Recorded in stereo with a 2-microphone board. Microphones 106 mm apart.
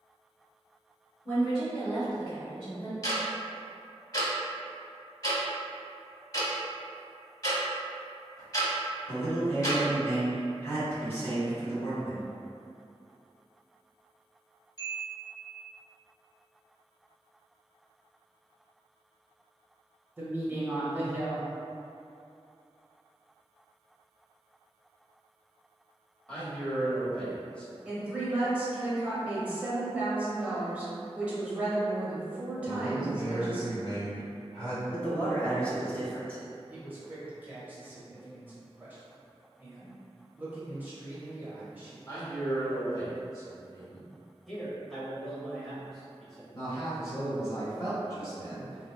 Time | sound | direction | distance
1.2 | a woman speaking | 5° right (ahead or behind) | 1.5 m
3.0 | ticking | 35° left (ahead or behind) | 0.8 m
9.1 | a man speaking | 20° left (ahead or behind) | 1.9 m
14.8 | a chime | 50° left (ahead or behind) | 1.2 m
20.2 | a woman speaking | 20° right (ahead or behind) | 0.9 m
26.3 | a man speaking | 10° left (ahead or behind) | 1.2 m
27.9 | a woman speaking | 15° right (ahead or behind) | 1.0 m
32.7 | a man speaking | 10° left (ahead or behind) | 1.3 m
34.9 | a man speaking | 10° left (ahead or behind) | 1.0 m
36.7 | a man speaking | 20° right (ahead or behind) | 1.1 m
42.1 | a man speaking | 30° left (ahead or behind) | 1.3 m
44.5 | a man speaking | centre (ahead or behind) | 0.9 m
46.5 | a man speaking | 30° left (ahead or behind) | 1.8 m